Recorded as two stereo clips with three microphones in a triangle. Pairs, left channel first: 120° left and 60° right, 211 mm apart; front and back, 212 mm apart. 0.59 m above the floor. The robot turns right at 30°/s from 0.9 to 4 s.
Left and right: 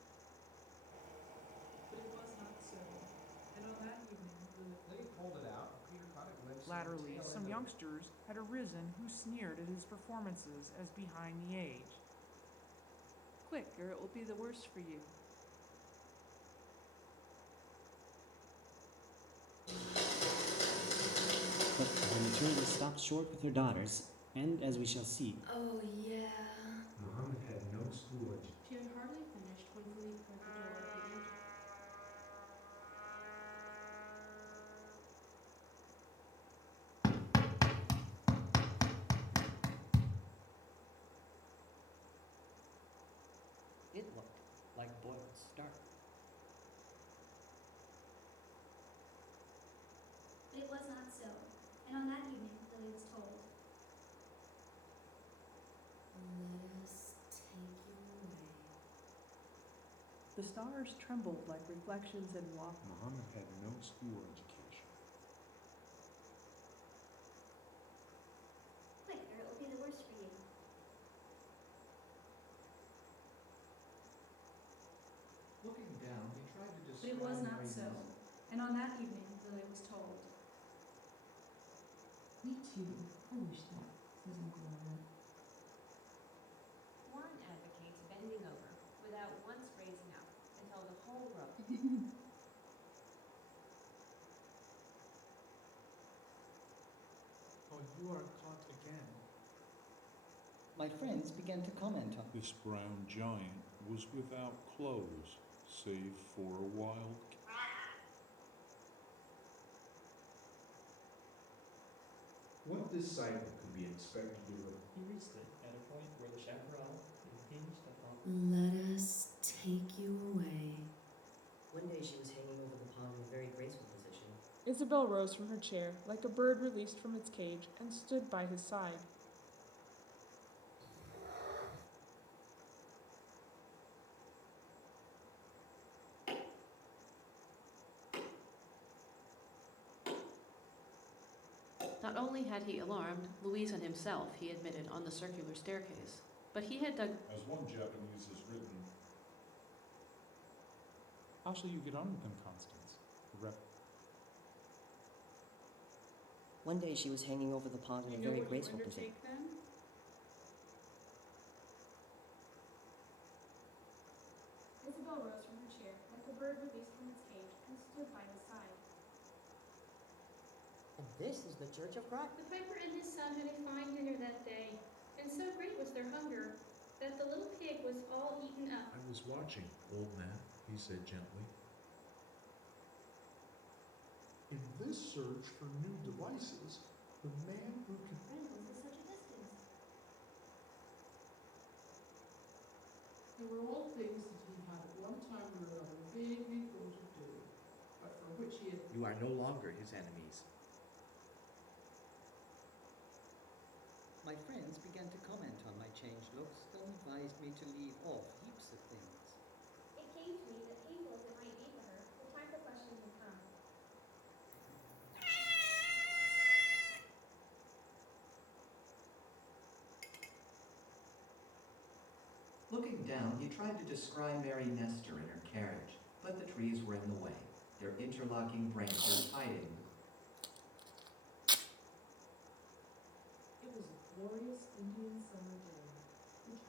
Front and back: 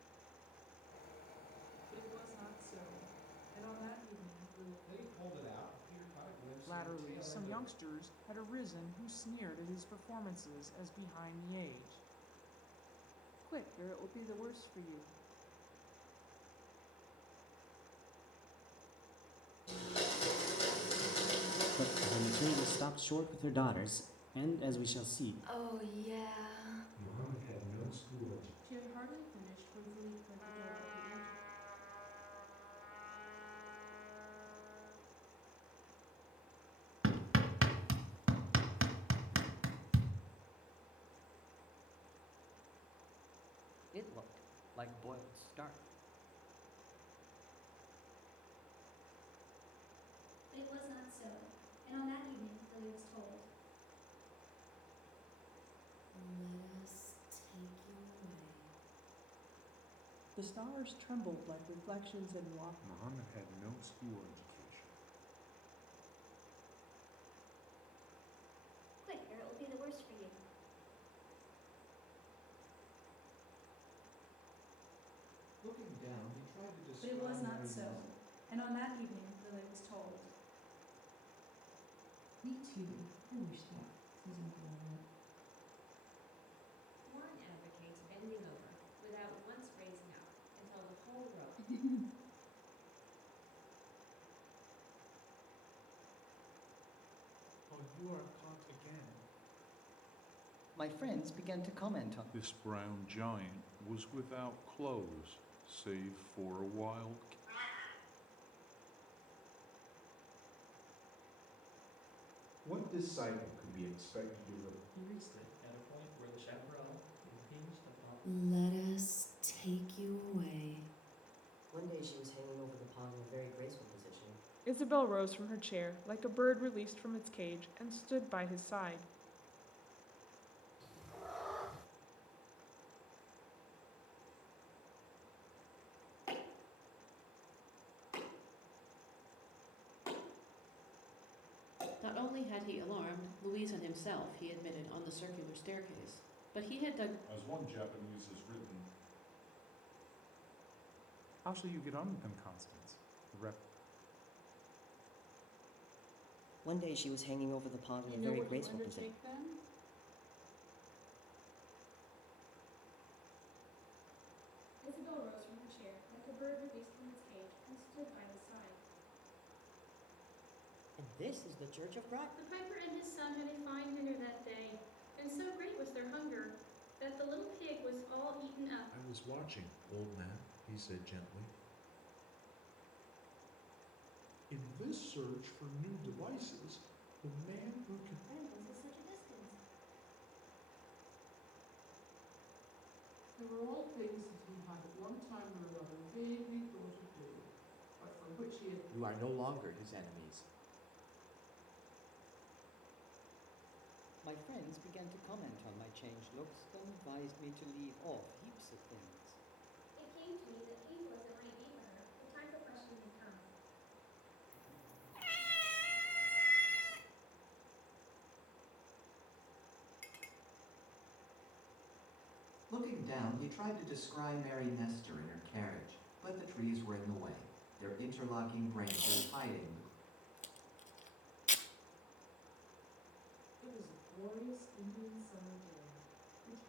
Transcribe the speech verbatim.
But it was not so. And on that evening, they pulled it out. Peter caught a glimpse. Latterly, some youngsters had arisen who sneered at his performances as behind the age. Quick, or it will be the worse for you. But when Matilda stopped short with her daughters, and as we shall see. Oh, yeah. Mohammed had no school. She had hardly finished when Philippe went the door at the end. It looked like boiled starch. But it was not so, and on that evening Lily was told, "Let us take you away." The stars trembled like reflections in water. Mohammed had no school education. Quick, or it will be the worse for you. Looking down, he tried to describe. But it was not so, and on that evening Lily was told. Me too. I wish that, says Uncle Elliot. Warren advocates bending over without once raising up until the whole row. Oh, you are caught again. My friends began to comment on this brown giant was without clothes, save for a wild cat. What disciple could be expected to do? He reached it at a point where the chaparral impinged upon. Let us take you away. One day she was hanging over the pond in a very graceful position. Isabel rose from her chair like a bird released from its cage and stood by his side. Not only had he alarmed Louise and himself, he admitted, on the circular staircase, but he had dug... As one Japanese has written... How shall you get on with them, Constance? The rep... One day she was hanging over the pond in a very graceful position. Isabel rose from her chair, like a bird released from its cage, and stood by his side. And this is the Church of Christ. The piper and his son had a fine dinner that day, and so great was their hunger that the little pig was all eaten up. I was watching, old man, he said gently. In this search for new devices, the man who can handle at such a distance. There were all things that he had at one time or another vaguely thought of doing, but for which he had... You are no longer his enemies. My friends began to comment on my changed looks and advised me to leave off heaps of things. It came to me that painful as it might be for her, the time for questioning had come. Looking down, he tried to descry Mary Nestor in her carriage, but the trees were in the way, their interlocking branches hiding. It was a glorious Indian summer day, which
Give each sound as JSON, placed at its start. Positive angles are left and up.
{"t": 1.9, "sound": "a woman speaking", "azimuth_deg": -125, "distance_m": 1.9}
{"t": 4.9, "sound": "a man speaking", "azimuth_deg": 50, "distance_m": 4.0}
{"t": 6.7, "sound": "a woman speaking", "azimuth_deg": 50, "distance_m": 0.6}
{"t": 13.5, "sound": "a woman speaking", "azimuth_deg": 30, "distance_m": 0.6}
{"t": 19.7, "sound": "a blender", "azimuth_deg": 60, "distance_m": 3.0}
{"t": 21.8, "sound": "a man speaking", "azimuth_deg": -45, "distance_m": 0.7}
{"t": 25.4, "sound": "a woman speaking", "azimuth_deg": 95, "distance_m": 2.0}
{"t": 27.0, "sound": "a man speaking", "azimuth_deg": 45, "distance_m": 5.5}
{"t": 28.6, "sound": "a woman speaking", "azimuth_deg": -105, "distance_m": 4.5}
{"t": 30.4, "sound": "a trumpet", "azimuth_deg": -90, "distance_m": 3.0}
{"t": 37.0, "sound": "hammering", "azimuth_deg": -170, "distance_m": 1.2}
{"t": 43.9, "sound": "a man speaking", "azimuth_deg": -100, "distance_m": 1.0}
{"t": 50.5, "sound": "a woman speaking", "azimuth_deg": 55, "distance_m": 7.0}
{"t": 56.1, "sound": "a woman speaking", "azimuth_deg": -25, "distance_m": 2.5}
{"t": 60.4, "sound": "a woman speaking", "azimuth_deg": -135, "distance_m": 1.0}
{"t": 62.8, "sound": "a man speaking", "azimuth_deg": 125, "distance_m": 1.0}
{"t": 69.0, "sound": "a woman speaking", "azimuth_deg": -90, "distance_m": 3.5}
{"t": 75.6, "sound": "a man speaking", "azimuth_deg": 60, "distance_m": 6.5}
{"t": 77.0, "sound": "a woman speaking", "azimuth_deg": -100, "distance_m": 4.5}
{"t": 82.4, "sound": "a woman speaking", "azimuth_deg": -130, "distance_m": 4.5}
{"t": 87.1, "sound": "a woman speaking", "azimuth_deg": -130, "distance_m": 4.0}
{"t": 91.6, "sound": "a giggle", "azimuth_deg": -25, "distance_m": 0.7}
{"t": 97.7, "sound": "a man speaking", "azimuth_deg": 55, "distance_m": 2.0}
{"t": 100.8, "sound": "a man speaking", "azimuth_deg": -85, "distance_m": 1.2}
{"t": 102.3, "sound": "a man speaking", "azimuth_deg": -95, "distance_m": 0.7}
{"t": 107.5, "sound": "a cat meowing", "azimuth_deg": 25, "distance_m": 3.5}
{"t": 112.7, "sound": "a man speaking", "azimuth_deg": 95, "distance_m": 2.5}
{"t": 115.0, "sound": "a man speaking", "azimuth_deg": -10, "distance_m": 2.0}
{"t": 118.2, "sound": "a woman speaking", "azimuth_deg": -50, "distance_m": 1.4}
{"t": 121.7, "sound": "a man speaking", "azimuth_deg": 110, "distance_m": 2.5}
{"t": 124.7, "sound": "a woman speaking", "azimuth_deg": -75, "distance_m": 0.6}
{"t": 130.8, "sound": "a cat meowing", "azimuth_deg": -90, "distance_m": 0.6}
{"t": 136.3, "sound": "chopping", "azimuth_deg": 75, "distance_m": 6.0}
{"t": 142.0, "sound": "a woman speaking", "azimuth_deg": 35, "distance_m": 1.3}
{"t": 147.3, "sound": "a man speaking", "azimuth_deg": 80, "distance_m": 3.5}
{"t": 151.4, "sound": "a man speaking", "azimuth_deg": -110, "distance_m": 0.8}
{"t": 156.7, "sound": "a man speaking", "azimuth_deg": -20, "distance_m": 0.7}
{"t": 158.1, "sound": "a woman speaking", "azimuth_deg": 115, "distance_m": 1.5}
{"t": 164.8, "sound": "a woman speaking", "azimuth_deg": 40, "distance_m": 5.5}
{"t": 171.0, "sound": "a man speaking", "azimuth_deg": -130, "distance_m": 1.2}
{"t": 172.4, "sound": "a woman speaking", "azimuth_deg": -20, "distance_m": 2.5}
{"t": 178.9, "sound": "a man speaking", "azimuth_deg": -40, "distance_m": 1.4}
{"t": 184.5, "sound": "a man speaking", "azimuth_deg": -125, "distance_m": 1.9}
{"t": 188.3, "sound": "a woman speaking", "azimuth_deg": -120, "distance_m": 4.5}
{"t": 193.4, "sound": "a woman speaking", "azimuth_deg": 75, "distance_m": 6.0}
{"t": 198.9, "sound": "a man speaking", "azimuth_deg": 120, "distance_m": 1.0}
{"t": 204.2, "sound": "a man speaking", "azimuth_deg": -50, "distance_m": 1.1}
{"t": 210.0, "sound": "a woman speaking", "azimuth_deg": 15, "distance_m": 2.5}
{"t": 214.5, "sound": "a cat meowing", "azimuth_deg": 80, "distance_m": 1.1}
{"t": 220.0, "sound": "a clink", "azimuth_deg": 80, "distance_m": 1.3}
{"t": 222.7, "sound": "a man speaking", "azimuth_deg": 70, "distance_m": 5.0}
{"t": 228.9, "sound": "tape being pulled", "azimuth_deg": -5, "distance_m": 0.6}
{"t": 233.6, "sound": "a woman speaking", "azimuth_deg": 70, "distance_m": 5.5}